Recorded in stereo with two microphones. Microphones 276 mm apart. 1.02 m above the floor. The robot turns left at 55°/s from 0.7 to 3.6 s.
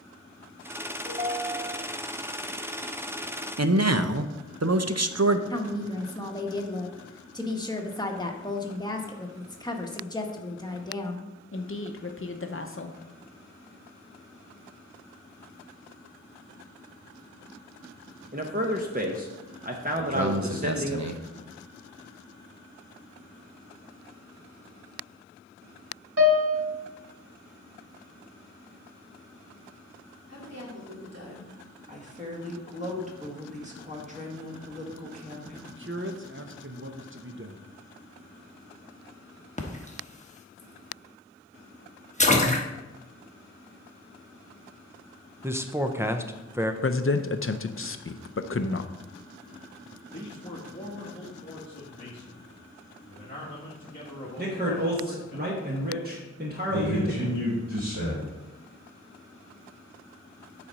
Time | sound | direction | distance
1.1 | a ringtone | 25° right | 1.6 m
3.6 | a man speaking | 60° right (ahead or behind) | 0.6 m
5.5 | a woman speaking | 15° left (ahead or behind) | 1.0 m
11.5 | a woman speaking | 50° left (ahead or behind) | 0.7 m
18.3 | a man speaking | 30° right (ahead or behind) | 0.7 m
20.0 | a man speaking | 80° right | 0.7 m
26.2 | a piano | 50° right (ahead or behind) | 1.2 m
30.3 | a woman speaking | 65° right (ahead or behind) | 2.5 m
31.9 | a woman speaking | 25° right (ahead or behind) | 1.8 m
35.7 | a man speaking | 45° right (ahead or behind) | 0.8 m
39.6 | a splash | 25° left (ahead or behind) | 0.9 m
45.4 | a man speaking | 10° right (ahead or behind) | 0.5 m
46.8 | a man speaking | 50° left (ahead or behind) | 0.5 m
50.1 | a man speaking | 25° left (ahead or behind) | 1.4 m
54.4 | a man speaking | 35° right (ahead or behind) | 1.3 m
56.7 | a man speaking | 60° right (ahead or behind) | 3.5 m